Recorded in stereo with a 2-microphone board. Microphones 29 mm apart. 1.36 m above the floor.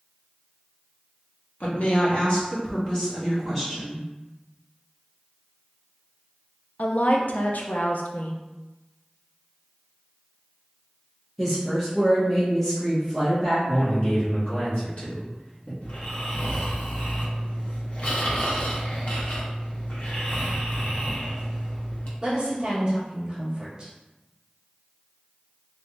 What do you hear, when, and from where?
1.6 s a woman speaking: 60° left (ahead or behind), 1.2 m; by 4.1 s 5° left (ahead or behind), 2 m
6.8 s a woman speaking: 65° left (ahead or behind), 0.6 m
11.4 s a woman speaking: 5° left (ahead or behind), 1.2 m
13.7 s a man speaking: 60° left (ahead or behind), 1.8 m
15.8 s snoring: 50° left (ahead or behind), 0.9 m
22.2 s a woman speaking: 25° right (ahead or behind), 1.4 m